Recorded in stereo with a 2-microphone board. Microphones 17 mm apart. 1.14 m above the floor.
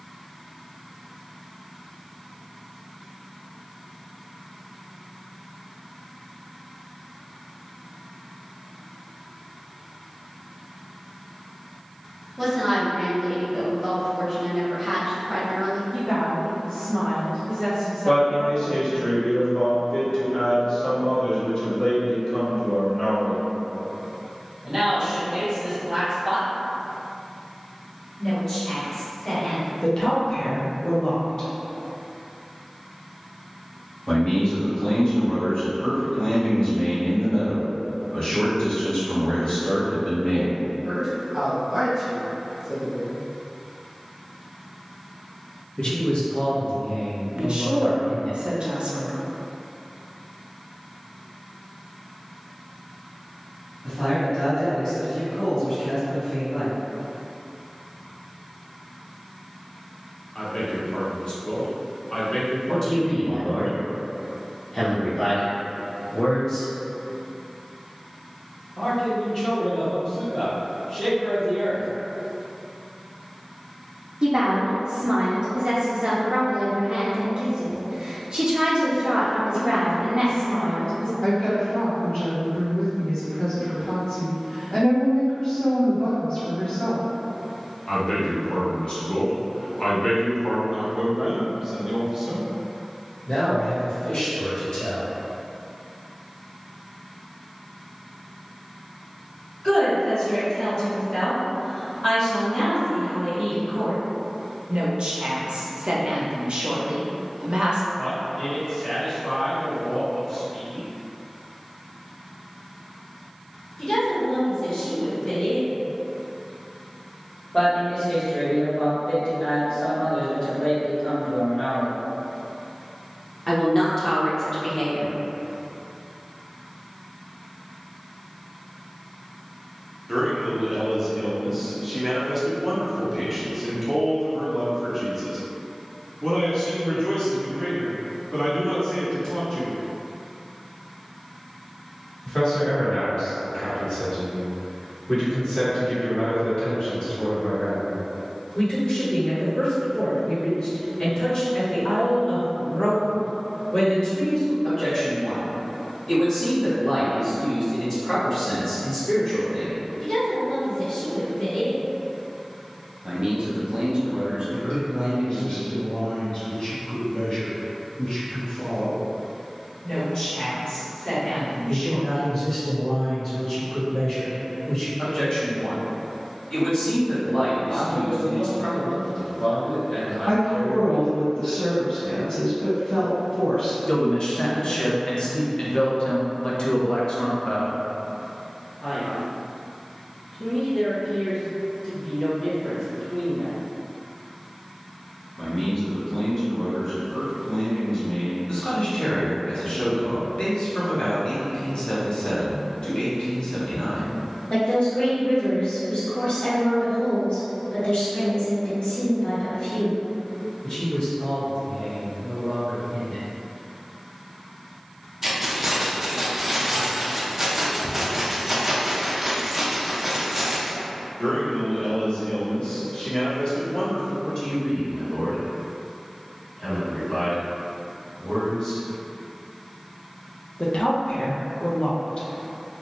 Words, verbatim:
Wasn't I randomly to go with all the fortune I never hatched primarily? You got it, and smile, because that's But exactly in this history, we have thought fit to add some others which have lately come to our novel. Now should face this black spot. No chance, said Hannah. The top pair were locked. By means of the planes and rudders, a perfect landing was made in the meadow, a short distance from where the start had been made. Bert, I'll fight you, said the bear. But he was part of the gang, no Be longer sure, in it. said Jasper. The fire that died down except a few coals which cast but a faint light. I beg your pardon, Miss Quill. I beg your pardon. What do you mean, my lord? Hamlet replied. Words? Hearken, you children of Umsuka, shaper of the earth. He bowed, smiled, possessed himself abruptly of her hand, and kissed it. She tried to withdraw it from his grasp, and met him. Smiled. I've got a frock which I will bring with me as a present for Potsy, and I will make her sew on the buttons for herself. I beg your pardon, Miss Quill. I beg your pardon, Aqua Ran, said the officer. Now I have a fish story to tell. Good, said Drakestail to himself. I shall now see how they eat in court. No chance, said Anthony shortly. The mask. But did it satisfy the law of speed? She doesn't look as if she would fit in. But in this history we have thought fit to add some others which have lately come to our novel. I will not tolerate such behavior. During Luella's illness, she manifested wonderful patience and told of her love for Jesus. What I have seen rejoices me greater, but I do not say it to taunt you. Professor Aronnax, the captain said to me, would you consent to give your medical attentions to one of my men? We took shipping at the first port we reached, and touched at the Isle of Rohan, where the trees... Objection one. It would seem that light is used in its proper sense in spiritual things. She doesn't look as if she would fit in. By means of the planes and rudders, a perfect landing was made. Existing lines which you could measure, which you could follow. No chance, said Anthony it shortly. It did not exist in lines which you could measure, which you... Objection one. It would seem that light is I used in its proper... enough to follow it, and I... I quarreled with the circumstances, but felt forced. Gilgamesh sat in the ship, and sleep enveloped him like to a black storm cloud. Aion, to me there appears to be no difference between them. By means of the planes and rudders, a perfect landing was made. The Scottish Terrier, as a show dog, dates from about eighteen seventy-seven to eighteen seventy-nine. Like those great rivers whose course everywhere beholds, but their springs have been seen by but few. But he was part of the gang, no longer in it. During Luella's illness, she manifested wonderful... What do you read, my lord? Hamlet replied, words. The top pair were locked.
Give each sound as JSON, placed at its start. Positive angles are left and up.
{"t": 12.4, "sound": "a woman speaking", "side_deg": 0, "distance_m": 1.1}
{"t": 15.9, "sound": "a woman speaking", "side_deg": 25, "distance_m": 0.7}
{"t": 18.1, "sound": "a man speaking", "side_deg": 50, "distance_m": 1.0}
{"t": 24.6, "sound": "a man speaking", "side_deg": -30, "distance_m": 0.9}
{"t": 28.2, "sound": "a woman speaking", "side_deg": 30, "distance_m": 1.3}
{"t": 29.8, "sound": "a woman speaking", "side_deg": 35, "distance_m": 0.6}
{"t": 34.1, "sound": "a man speaking", "side_deg": 70, "distance_m": 1.4}
{"t": 40.9, "sound": "a man speaking", "side_deg": -10, "distance_m": 1.1}
{"t": 45.8, "sound": "a man speaking", "side_deg": 80, "distance_m": 0.8}
{"t": 47.3, "sound": "a woman speaking", "side_deg": -80, "distance_m": 0.6}
{"t": 53.8, "sound": "a man speaking", "side_deg": 40, "distance_m": 1.4}
{"t": 60.4, "sound": "a man speaking", "side_deg": 45, "distance_m": 0.9}
{"t": 62.7, "sound": "a man speaking", "side_deg": 25, "distance_m": 0.6}
{"t": 68.8, "sound": "a man speaking", "side_deg": 35, "distance_m": 1.2}
{"t": 74.2, "sound": "a woman speaking", "side_deg": -65, "distance_m": 0.6}
{"t": 79.5, "sound": "a woman speaking", "side_deg": 65, "distance_m": 0.9}
{"t": 81.2, "sound": "a woman speaking", "side_deg": 70, "distance_m": 1.1}
{"t": 87.9, "sound": "a man speaking", "side_deg": 65, "distance_m": 1.0}
{"t": 90.7, "sound": "a man speaking", "side_deg": -25, "distance_m": 0.9}
{"t": 93.3, "sound": "a man speaking", "side_deg": 65, "distance_m": 1.4}
{"t": 99.6, "sound": "a woman speaking", "side_deg": 50, "distance_m": 1.2}
{"t": 104.7, "sound": "a woman speaking", "side_deg": -80, "distance_m": 0.6}
{"t": 108.0, "sound": "a man speaking", "side_deg": 35, "distance_m": 1.4}
{"t": 113.8, "sound": "a woman speaking", "side_deg": 70, "distance_m": 1.0}
{"t": 117.5, "sound": "a man speaking", "side_deg": 65, "distance_m": 1.4}
{"t": 123.5, "sound": "a woman speaking", "side_deg": 10, "distance_m": 0.6}
{"t": 130.1, "sound": "a man speaking", "side_deg": -10, "distance_m": 0.7}
{"t": 136.2, "sound": "a man speaking", "side_deg": 45, "distance_m": 1.5}
{"t": 142.2, "sound": "a man speaking", "side_deg": 70, "distance_m": 1.7}
{"t": 148.6, "sound": "a woman speaking", "side_deg": 70, "distance_m": 1.4}
{"t": 154.6, "sound": "a man speaking", "side_deg": 45, "distance_m": 1.3}
{"t": 160.0, "sound": "a woman speaking", "side_deg": 70, "distance_m": 1.7}
{"t": 163.0, "sound": "a man speaking", "side_deg": -50, "distance_m": 0.7}
{"t": 164.5, "sound": "a man speaking", "side_deg": 75, "distance_m": 1.4}
{"t": 169.8, "sound": "a woman speaking", "side_deg": 65, "distance_m": 1.4}
{"t": 171.7, "sound": "a man speaking", "side_deg": 45, "distance_m": 1.3}
{"t": 175.0, "sound": "a man speaking", "side_deg": 70, "distance_m": 1.4}
{"t": 177.7, "sound": "a man speaking", "side_deg": 50, "distance_m": 1.4}
{"t": 180.3, "sound": "a woman speaking", "side_deg": 65, "distance_m": 1.8}
{"t": 183.9, "sound": "a man speaking", "side_deg": 55, "distance_m": 0.6}
{"t": 188.8, "sound": "a man speaking", "side_deg": 45, "distance_m": 0.7}
{"t": 195.4, "sound": "a man speaking", "side_deg": 20, "distance_m": 1.1}
{"t": 198.5, "sound": "a man speaking", "side_deg": 65, "distance_m": 1.0}
{"t": 204.5, "sound": "a woman speaking", "side_deg": 85, "distance_m": 1.0}
{"t": 210.6, "sound": "a man speaking", "side_deg": 60, "distance_m": 1.4}
{"t": 215.2, "sound": "keys jangling", "side_deg": -10, "distance_m": 0.5}
{"t": 221.2, "sound": "a man speaking", "side_deg": 80, "distance_m": 1.0}
{"t": 224.2, "sound": "a man speaking", "side_deg": 80, "distance_m": 1.5}
{"t": 230.6, "sound": "a woman speaking", "side_deg": 85, "distance_m": 0.5}